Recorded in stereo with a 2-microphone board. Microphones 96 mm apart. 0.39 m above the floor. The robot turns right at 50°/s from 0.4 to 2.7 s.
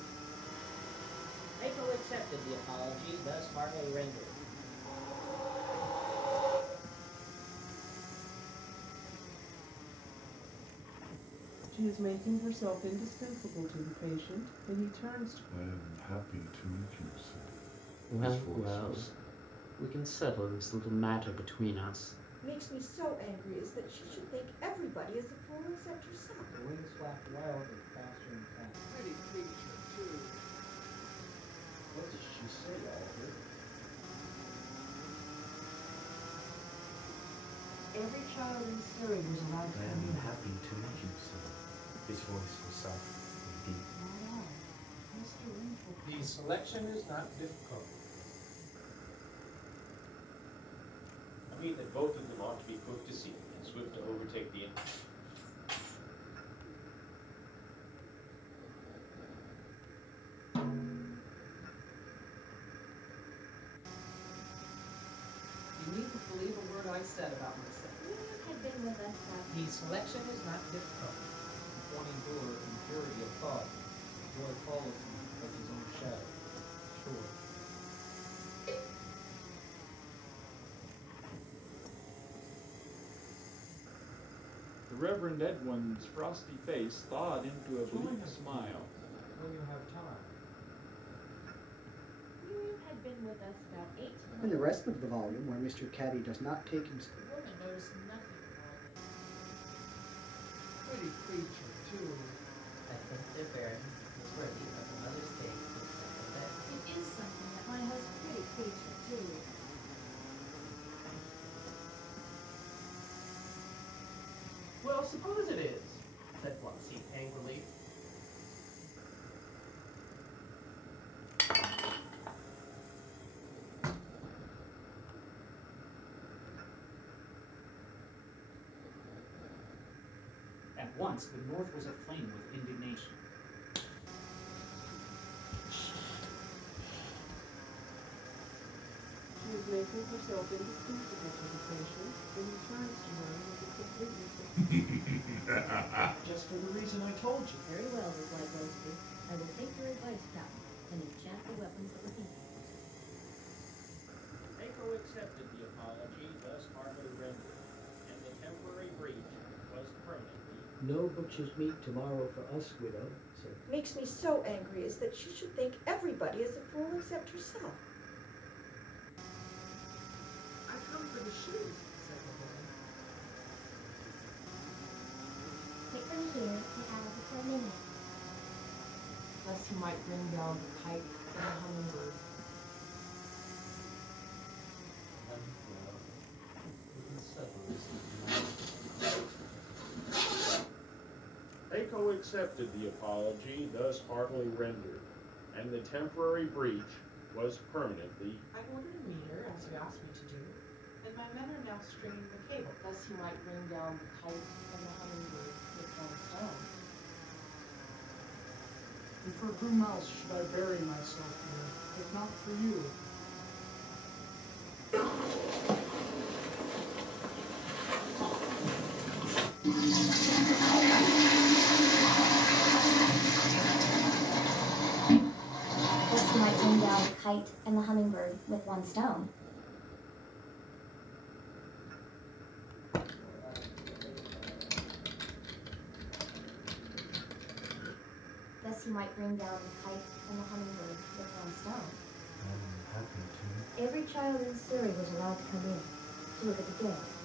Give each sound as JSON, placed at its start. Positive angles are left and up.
{"t": 1.6, "sound": "a man speaking", "side_deg": -25, "distance_m": 0.8}
{"t": 4.8, "sound": "a whoosh", "side_deg": 60, "distance_m": 2.0}
{"t": 11.7, "sound": "a woman speaking", "side_deg": -35, "distance_m": 1.2}
{"t": 15.5, "sound": "a man speaking", "side_deg": 5, "distance_m": 0.9}
{"t": 18.1, "sound": "a woman speaking", "side_deg": 10, "distance_m": 0.8}
{"t": 22.4, "sound": "a woman speaking", "side_deg": 25, "distance_m": 0.9}
{"t": 26.5, "sound": "a man speaking", "side_deg": -40, "distance_m": 1.2}
{"t": 28.9, "sound": "a woman speaking", "side_deg": 25, "distance_m": 0.9}
{"t": 31.9, "sound": "a man speaking", "side_deg": 50, "distance_m": 2.0}
{"t": 37.9, "sound": "a woman speaking", "side_deg": 30, "distance_m": 1.6}
{"t": 39.7, "sound": "a man speaking", "side_deg": 25, "distance_m": 1.1}
{"t": 43.9, "sound": "a woman speaking", "side_deg": 55, "distance_m": 2.5}
{"t": 46.0, "sound": "a man speaking", "side_deg": 55, "distance_m": 2.0}
{"t": 51.5, "sound": "a man speaking", "side_deg": 60, "distance_m": 1.5}
{"t": 54.8, "sound": "keys jangling", "side_deg": -55, "distance_m": 1.1}
{"t": 60.5, "sound": "a snare drum", "side_deg": 80, "distance_m": 1.4}
{"t": 65.8, "sound": "a woman speaking", "side_deg": -15, "distance_m": 1.7}
{"t": 68.0, "sound": "a woman speaking", "side_deg": -20, "distance_m": 1.8}
{"t": 69.5, "sound": "a man speaking", "side_deg": 5, "distance_m": 1.4}
{"t": 71.7, "sound": "a man speaking", "side_deg": 40, "distance_m": 1.7}
{"t": 78.7, "sound": "a cowbell", "side_deg": 0, "distance_m": 1.3}
{"t": 84.9, "sound": "a man speaking", "side_deg": -10, "distance_m": 0.9}
{"t": 87.9, "sound": "a man speaking", "side_deg": 55, "distance_m": 2.5}
{"t": 92.3, "sound": "a woman speaking", "side_deg": -20, "distance_m": 1.1}
{"t": 94.4, "sound": "a man speaking", "side_deg": -10, "distance_m": 0.8}
{"t": 97.2, "sound": "a woman speaking", "side_deg": 45, "distance_m": 2.0}
{"t": 100.9, "sound": "a woman speaking", "side_deg": -25, "distance_m": 1.0}
{"t": 102.9, "sound": "a man speaking", "side_deg": 50, "distance_m": 2.0}
{"t": 106.7, "sound": "a woman speaking", "side_deg": 20, "distance_m": 1.6}
{"t": 108.2, "sound": "a woman speaking", "side_deg": 45, "distance_m": 2.0}
{"t": 114.8, "sound": "a woman speaking", "side_deg": 60, "distance_m": 2.5}
{"t": 121.4, "sound": "dishes clattering", "side_deg": 20, "distance_m": 0.5}
{"t": 123.8, "sound": "knocking", "side_deg": -35, "distance_m": 0.6}
{"t": 130.8, "sound": "a man speaking", "side_deg": 30, "distance_m": 1.4}
{"t": 133.8, "sound": "writing", "side_deg": 45, "distance_m": 0.6}
{"t": 139.4, "sound": "a woman speaking", "side_deg": -25, "distance_m": 0.9}
{"t": 144.6, "sound": "laughter", "side_deg": -30, "distance_m": 0.8}
{"t": 146.2, "sound": "a man speaking", "side_deg": 60, "distance_m": 1.7}
{"t": 147.7, "sound": "a woman speaking", "side_deg": -25, "distance_m": 1.5}
{"t": 154.6, "sound": "a man speaking", "side_deg": -10, "distance_m": 1.3}
{"t": 160.8, "sound": "a man speaking", "side_deg": 20, "distance_m": 1.5}
{"t": 163.7, "sound": "a woman speaking", "side_deg": 15, "distance_m": 0.9}
{"t": 170.7, "sound": "a woman speaking", "side_deg": 50, "distance_m": 2.5}
{"t": 175.9, "sound": "a woman speaking", "side_deg": -50, "distance_m": 2.0}
{"t": 179.4, "sound": "a woman speaking", "side_deg": -15, "distance_m": 1.2}
{"t": 181.3, "sound": "breathing", "side_deg": -25, "distance_m": 1.7}
{"t": 185.2, "sound": "a woman speaking", "side_deg": 45, "distance_m": 1.9}
{"t": 187.7, "sound": "a zipper", "side_deg": 50, "distance_m": 2.0}
{"t": 191.7, "sound": "a man speaking", "side_deg": 35, "distance_m": 1.0}
{"t": 198.5, "sound": "a woman speaking", "side_deg": 50, "distance_m": 2.5}
{"t": 202.8, "sound": "a woman speaking", "side_deg": 60, "distance_m": 2.0}
{"t": 209.2, "sound": "a man speaking", "side_deg": 60, "distance_m": 2.5}
{"t": 214.9, "sound": "a bird", "side_deg": -5, "distance_m": 1.3}
{"t": 219.6, "sound": "a toilet flushing", "side_deg": 45, "distance_m": 0.6}
{"t": 226.1, "sound": "a woman speaking", "side_deg": 60, "distance_m": 2.0}
{"t": 232.9, "sound": "typing on a keyboard", "side_deg": 40, "distance_m": 0.5}
{"t": 238.6, "sound": "a woman speaking", "side_deg": -30, "distance_m": 1.3}
{"t": 242.4, "sound": "a man speaking", "side_deg": 55, "distance_m": 2.5}
{"t": 243.8, "sound": "a woman speaking", "side_deg": -30, "distance_m": 1.5}